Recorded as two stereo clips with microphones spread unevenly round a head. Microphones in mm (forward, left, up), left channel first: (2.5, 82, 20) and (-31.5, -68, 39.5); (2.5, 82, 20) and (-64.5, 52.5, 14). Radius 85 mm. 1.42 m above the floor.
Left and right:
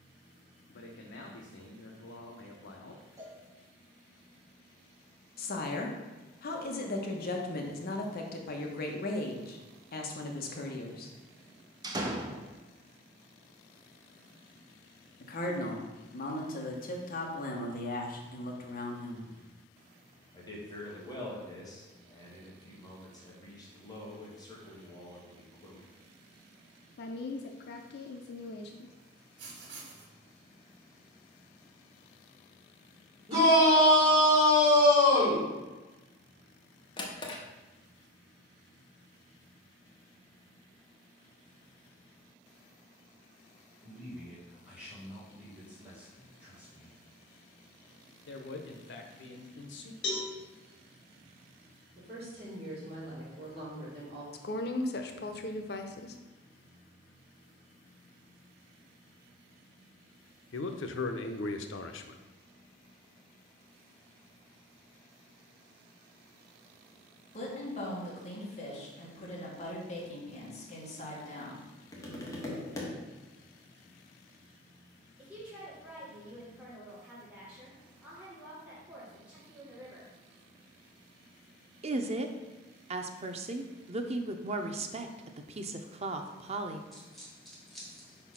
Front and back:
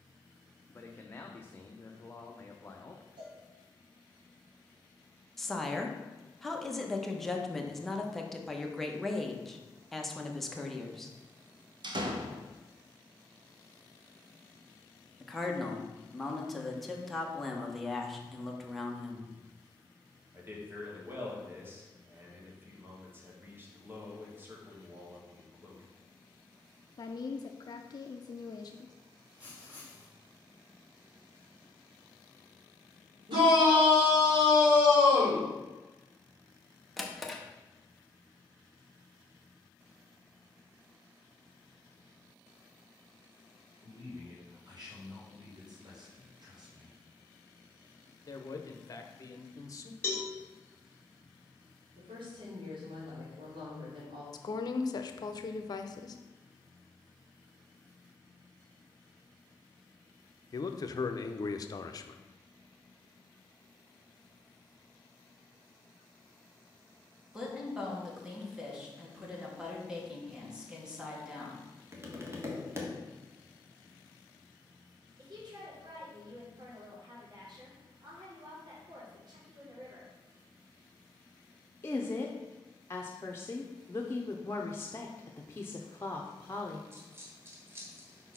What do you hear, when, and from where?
0.7 s a man speaking: 85° left, 0.8 m
3.2 s a cowbell: 175° right, 3 m
5.4 s a woman speaking: 110° left, 1.1 m
11.8 s a door slam: 165° right, 0.8 m
15.2 s a man speaking: 110° left, 1.4 m
20.3 s a man speaking: 145° left, 2 m
27.0 s a woman speaking: 60° left, 0.5 m
29.4 s writing: 75° right, 1.3 m
33.3 s a shout: 160° right, 3 m
37.0 s a drawer: 100° left, 0.7 m
43.8 s a man speaking: 175° left, 3.5 m
48.3 s a man speaking: 70° left, 1.0 m
50.0 s a cowbell: 85° left, 1.8 m
52.0 s a woman speaking: 155° right, 2.5 m
54.3 s a woman speaking: 45° left, 0.6 m
60.5 s a man speaking: 60° left, 0.7 m
67.3 s a woman speaking: 125° left, 2 m
71.9 s tapping: 150° left, 1.3 m
75.2 s a woman speaking: 175° left, 3 m
81.8 s a woman speaking: 50° right, 0.5 m
86.9 s a dropped coin: 175° left, 1.3 m